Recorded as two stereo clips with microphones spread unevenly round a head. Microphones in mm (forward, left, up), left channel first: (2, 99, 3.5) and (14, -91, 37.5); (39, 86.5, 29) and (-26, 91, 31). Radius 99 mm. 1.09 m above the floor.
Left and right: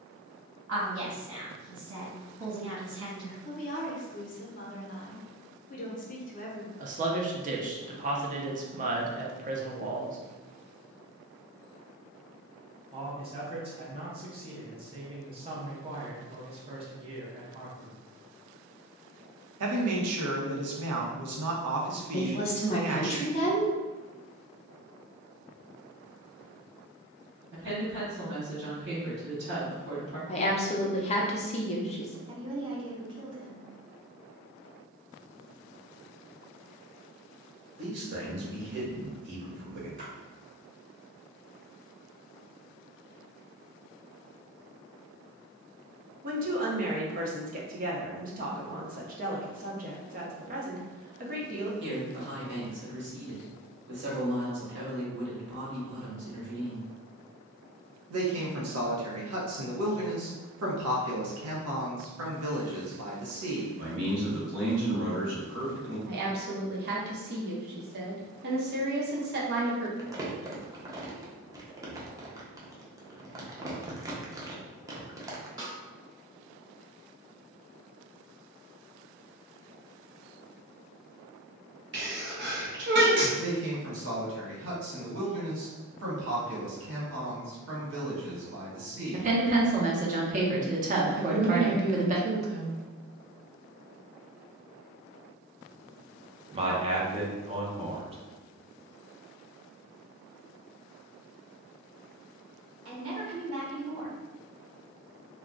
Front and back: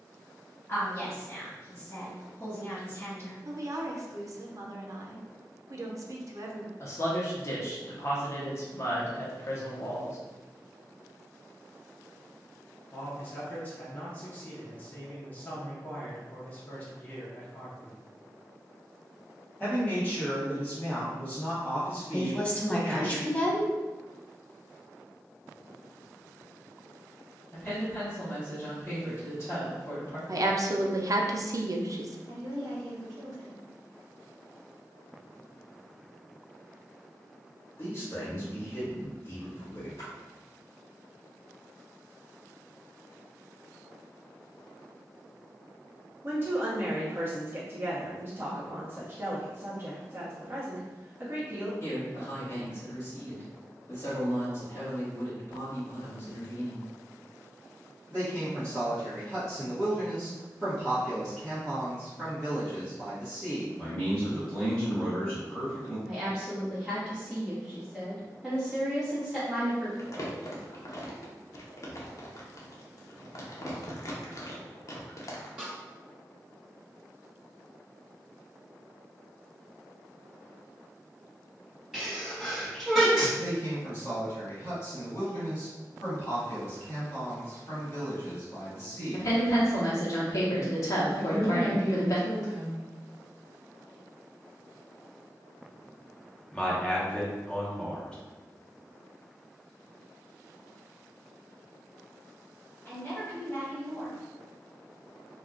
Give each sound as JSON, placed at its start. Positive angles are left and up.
{"t": 0.7, "sound": "a woman speaking", "azimuth_deg": -65, "distance_m": 1.6}
{"t": 3.5, "sound": "a woman speaking", "azimuth_deg": 140, "distance_m": 0.7}
{"t": 6.8, "sound": "a man speaking", "azimuth_deg": -35, "distance_m": 0.6}
{"t": 12.9, "sound": "a man speaking", "azimuth_deg": -35, "distance_m": 0.6}
{"t": 19.6, "sound": "a man speaking", "azimuth_deg": -85, "distance_m": 0.7}
{"t": 22.1, "sound": "a woman speaking", "azimuth_deg": 60, "distance_m": 0.8}
{"t": 27.5, "sound": "a woman speaking", "azimuth_deg": -75, "distance_m": 1.3}
{"t": 30.3, "sound": "a woman speaking", "azimuth_deg": 145, "distance_m": 0.5}
{"t": 32.3, "sound": "a woman speaking", "azimuth_deg": -155, "distance_m": 0.8}
{"t": 37.8, "sound": "a man speaking", "azimuth_deg": -60, "distance_m": 1.3}
{"t": 40.0, "sound": "a splash", "azimuth_deg": -55, "distance_m": 1.2}
{"t": 46.2, "sound": "a woman speaking", "azimuth_deg": -130, "distance_m": 0.7}
{"t": 51.8, "sound": "a man speaking", "azimuth_deg": -60, "distance_m": 1.2}
{"t": 58.1, "sound": "a man speaking", "azimuth_deg": -90, "distance_m": 0.6}
{"t": 63.8, "sound": "a man speaking", "azimuth_deg": -85, "distance_m": 1.2}
{"t": 66.1, "sound": "a woman speaking", "azimuth_deg": -105, "distance_m": 0.8}
{"t": 70.0, "sound": "crumpling", "azimuth_deg": -10, "distance_m": 0.6}
{"t": 75.6, "sound": "a snare drum", "azimuth_deg": -115, "distance_m": 0.6}
{"t": 81.9, "sound": "a sneeze", "azimuth_deg": -100, "distance_m": 1.1}
{"t": 83.4, "sound": "a man speaking", "azimuth_deg": -65, "distance_m": 1.4}
{"t": 89.1, "sound": "a woman speaking", "azimuth_deg": -30, "distance_m": 0.7}
{"t": 91.2, "sound": "a woman speaking", "azimuth_deg": -45, "distance_m": 0.6}
{"t": 96.5, "sound": "a man speaking", "azimuth_deg": -55, "distance_m": 0.6}
{"t": 102.8, "sound": "a woman speaking", "azimuth_deg": -75, "distance_m": 1.3}